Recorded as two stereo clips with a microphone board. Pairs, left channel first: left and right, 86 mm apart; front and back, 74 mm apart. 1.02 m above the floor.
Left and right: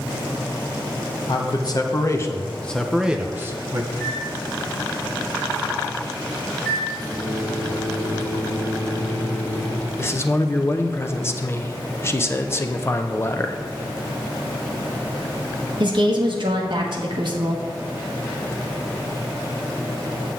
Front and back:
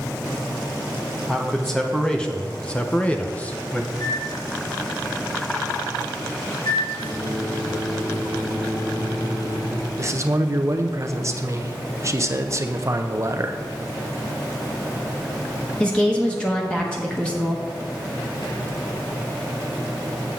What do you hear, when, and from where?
1.3 s a man speaking: 85° left, 1.0 m; by 3.8 s 65° right, 0.8 m
3.9 s a microwave: 25° left, 2.5 m
10.0 s a man speaking: 145° left, 0.7 m
15.8 s a woman speaking: 75° right, 1.1 m